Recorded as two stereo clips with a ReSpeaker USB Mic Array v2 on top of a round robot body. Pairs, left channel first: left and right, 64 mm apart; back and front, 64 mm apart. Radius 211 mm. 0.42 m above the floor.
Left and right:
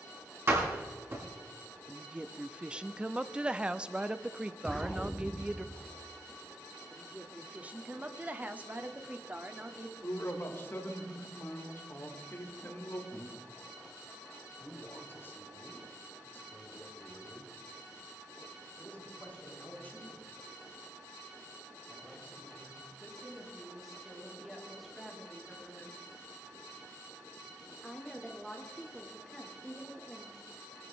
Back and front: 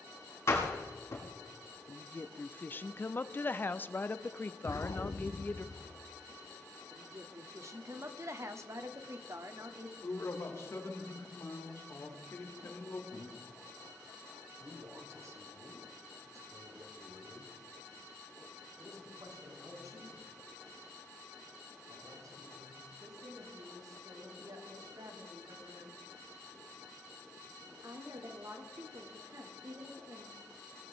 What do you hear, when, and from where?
0.5 s a door slam: 135° right, 5 m
1.9 s a woman speaking: 150° right, 0.9 m
4.7 s an explosion: 175° left, 1.1 m
6.9 s a woman speaking: 25° right, 1.6 m
10.0 s a man speaking: 140° left, 3.5 m
14.6 s a man speaking: 35° left, 2.5 m
18.8 s a man speaking: 25° left, 7.5 m
22.9 s a woman speaking: straight ahead, 4 m
27.8 s a woman speaking: 5° left, 1.7 m